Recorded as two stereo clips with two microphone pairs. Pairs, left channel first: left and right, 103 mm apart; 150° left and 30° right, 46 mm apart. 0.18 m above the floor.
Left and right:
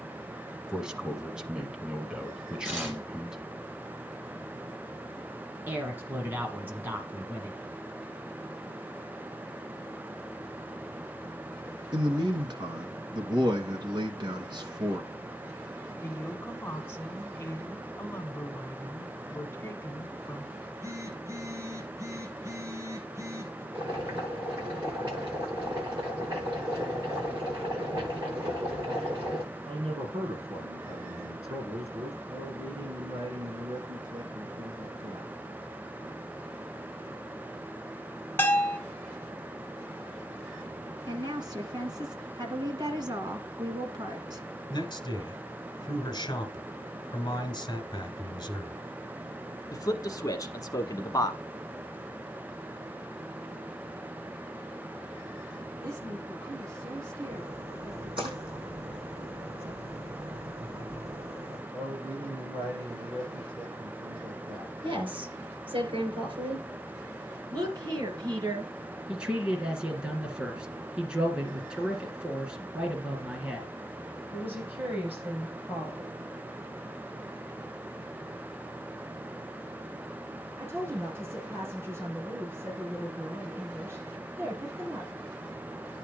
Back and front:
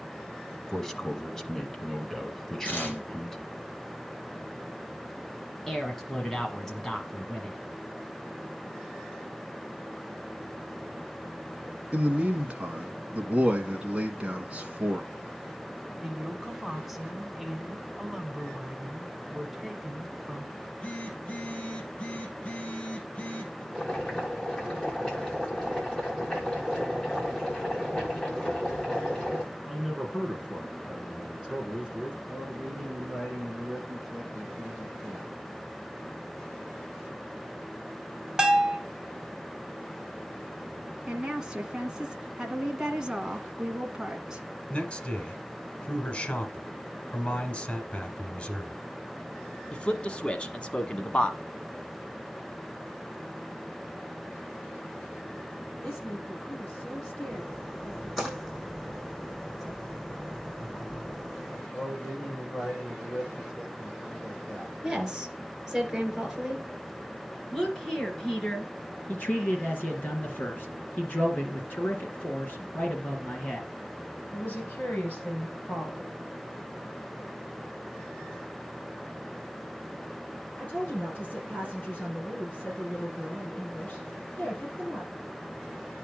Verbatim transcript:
Voice coverts make no doubt the charm painted. Air exploded outwards and Doc went with it. In the meantime, the boy had laid down his fork. The yoke of oxen and a lumber wagon were taken from... I never heard of one. The trouble is with uh, reading and writing and arithmetic and things like that. And now, Sir Francis, I believe that is all. We will part. Next day, through her shopping, her mind sat back in reserve. He flipped a switch and spoke into the bot. This movie is so scary. Oh, reading and writing and arithmetic and things like that. Yes, said Grandpa thoughtfully. Look here, Peter. He treated it as he had done the first. He drove it with terrific force right above my head. Was he curious when he followed? I told you not to sit passengers on the roof, said the little girl in English. There, pick them up.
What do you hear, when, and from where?
0.7 s a man speaking: 145° right, 1.0 m
2.6 s tearing paper: 155° right, 3 m
5.7 s a man speaking: 135° right, 1.5 m
11.9 s a man speaking: 85° right, 1.6 m
16.0 s a woman speaking: 55° left, 1.0 m
20.6 s a phone buzzing: 145° right, 1.7 m
23.7 s boiling: 135° right, 9 m
29.7 s a man speaking: 120° right, 5.5 m
32.3 s a man speaking: 120° right, 2.5 m
38.4 s a bell: 30° left, 1.1 m
41.1 s a woman speaking: 100° right, 2.0 m
44.7 s a man speaking: 105° left, 1.9 m
49.7 s a man speaking: 110° left, 1.1 m
55.8 s a woman speaking: 145° right, 7 m
57.3 s a splash: 125° right, 6.5 m
61.7 s a man speaking: 140° right, 6.5 m
64.8 s a woman speaking: 110° right, 3 m
67.5 s a woman speaking: 135° right, 3 m
69.1 s a man speaking: 165° right, 3 m
74.3 s a woman speaking: 160° right, 3 m
80.6 s a woman speaking: 155° right, 4.5 m